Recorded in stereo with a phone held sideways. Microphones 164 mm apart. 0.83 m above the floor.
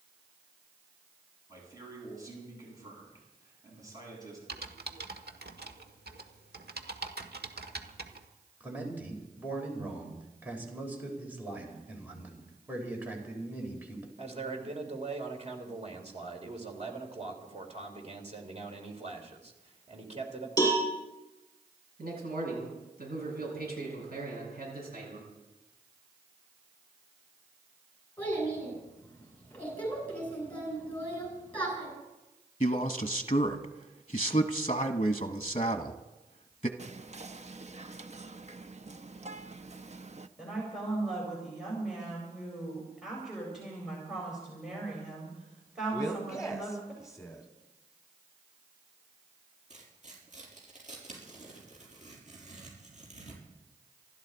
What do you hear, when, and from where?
1.5 s a man speaking: 20° right (ahead or behind), 9.5 m
4.5 s typing on a keyboard: 75° right (ahead or behind), 1.4 m
8.6 s a man speaking: 10° right (ahead or behind), 4.5 m
14.2 s a man speaking: 40° right (ahead or behind), 3 m
20.6 s a cowbell: 20° left (ahead or behind), 6 m
22.0 s a man speaking: 70° right (ahead or behind), 7 m
28.2 s a child speaking: 10° left (ahead or behind), 9.5 m
32.6 s a man speaking: 40° left (ahead or behind), 1.2 m
36.8 s whispering: 45° right (ahead or behind), 0.8 m
40.4 s a woman speaking: centre (ahead or behind), 4.5 m
45.9 s a man speaking: 5° right (ahead or behind), 1.9 m
49.7 s tearing paper: 45° right (ahead or behind), 5 m